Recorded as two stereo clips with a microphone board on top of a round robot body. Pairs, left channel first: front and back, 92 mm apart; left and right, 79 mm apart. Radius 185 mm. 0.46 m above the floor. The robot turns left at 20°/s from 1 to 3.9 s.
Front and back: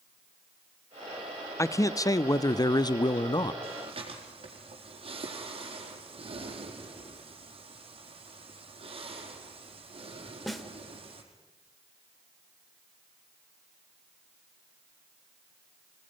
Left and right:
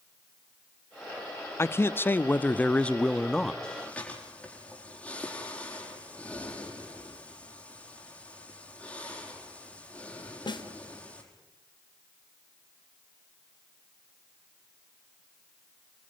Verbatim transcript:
I can't say whether there is a will or not.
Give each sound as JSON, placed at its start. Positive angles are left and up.
{"t": 1.6, "sound": "a man speaking", "azimuth_deg": 45, "distance_m": 0.9}
{"t": 3.6, "sound": "breathing", "azimuth_deg": 170, "distance_m": 4.5}
{"t": 10.5, "sound": "a snare drum", "azimuth_deg": 90, "distance_m": 2.5}